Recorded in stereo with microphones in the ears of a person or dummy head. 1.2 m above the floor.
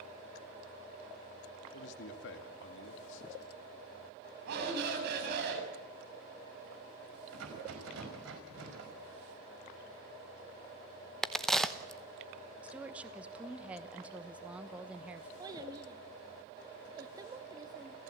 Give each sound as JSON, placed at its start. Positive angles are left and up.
{"t": 1.7, "sound": "a man speaking", "side_deg": 70, "distance_m": 2.5}
{"t": 4.5, "sound": "a shout", "side_deg": -65, "distance_m": 8.0}
{"t": 7.3, "sound": "a rattle", "side_deg": -80, "distance_m": 5.0}
{"t": 11.2, "sound": "a crack", "side_deg": 0, "distance_m": 0.9}
{"t": 12.6, "sound": "a woman speaking", "side_deg": -10, "distance_m": 1.1}
{"t": 15.4, "sound": "a child speaking", "side_deg": -20, "distance_m": 1.6}